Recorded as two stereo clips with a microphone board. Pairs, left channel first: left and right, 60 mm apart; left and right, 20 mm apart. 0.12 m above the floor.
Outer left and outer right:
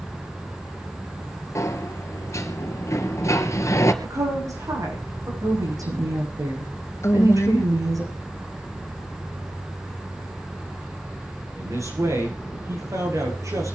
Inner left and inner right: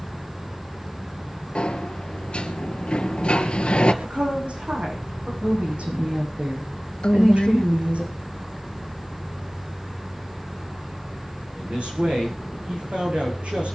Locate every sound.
1.6 s a sliding door: 55° left (ahead or behind), 2.0 m
4.0 s a woman speaking: 65° right (ahead or behind), 10 m
5.4 s a woman speaking: 75° right (ahead or behind), 8.5 m
7.0 s a woman speaking: 50° left (ahead or behind), 2 m
11.6 s a man speaking: 60° right (ahead or behind), 9 m